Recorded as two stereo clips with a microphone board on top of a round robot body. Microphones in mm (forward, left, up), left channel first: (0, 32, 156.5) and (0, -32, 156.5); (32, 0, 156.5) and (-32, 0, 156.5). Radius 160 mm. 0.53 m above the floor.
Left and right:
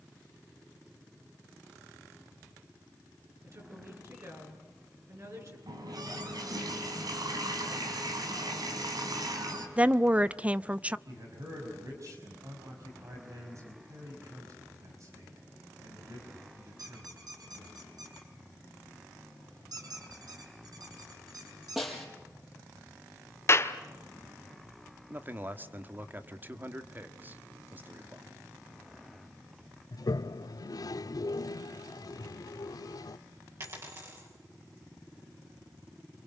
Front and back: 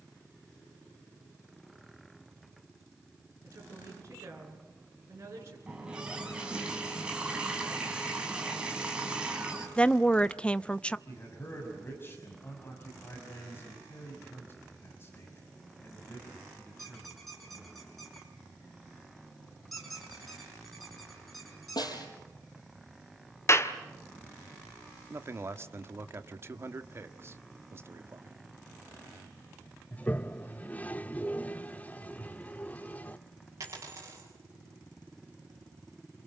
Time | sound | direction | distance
3.4 | a woman speaking | 130° right | 9 m
5.7 | a running tap | 105° right | 4.5 m
9.8 | a woman speaking | 50° right | 0.8 m
11.1 | a man speaking | 55° right | 5.5 m
16.8 | a squeak | 90° right | 7 m
21.8 | a snare drum | straight ahead | 5 m
23.5 | a clap | 45° left | 1.6 m
25.1 | a man speaking | 140° right | 1.8 m
29.9 | a toilet flushing | 70° left | 0.6 m
33.6 | a dropped coin | 135° right | 9 m